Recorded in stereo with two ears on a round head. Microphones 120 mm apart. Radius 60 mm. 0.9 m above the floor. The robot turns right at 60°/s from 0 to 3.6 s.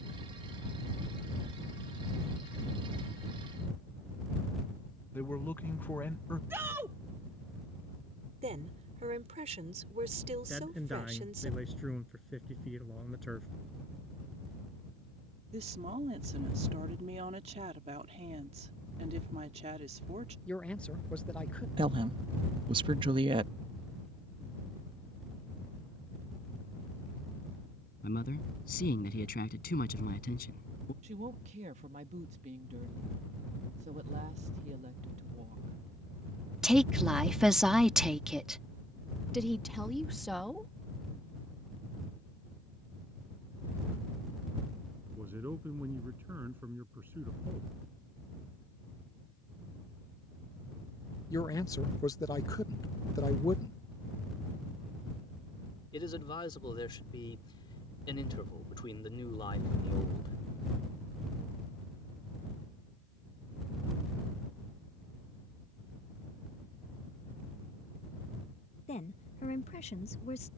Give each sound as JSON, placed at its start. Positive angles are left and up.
{"t": 5.1, "sound": "a man speaking", "side_deg": 15}
{"t": 6.5, "sound": "a shout", "side_deg": -15}
{"t": 8.4, "sound": "a woman speaking", "side_deg": -50}
{"t": 10.5, "sound": "a man speaking", "side_deg": 0}
{"t": 15.5, "sound": "a woman speaking", "side_deg": -50}
{"t": 20.5, "sound": "a man speaking", "side_deg": 10}
{"t": 21.8, "sound": "a woman speaking", "side_deg": -35}
{"t": 28.0, "sound": "a man speaking", "side_deg": 75}
{"t": 31.0, "sound": "a woman speaking", "side_deg": -55}
{"t": 36.6, "sound": "a woman speaking", "side_deg": -5}
{"t": 39.3, "sound": "a woman speaking", "side_deg": 0}
{"t": 45.2, "sound": "a man speaking", "side_deg": -15}
{"t": 51.3, "sound": "a man speaking", "side_deg": 25}
{"t": 55.9, "sound": "a man speaking", "side_deg": 35}
{"t": 68.9, "sound": "a woman speaking", "side_deg": 50}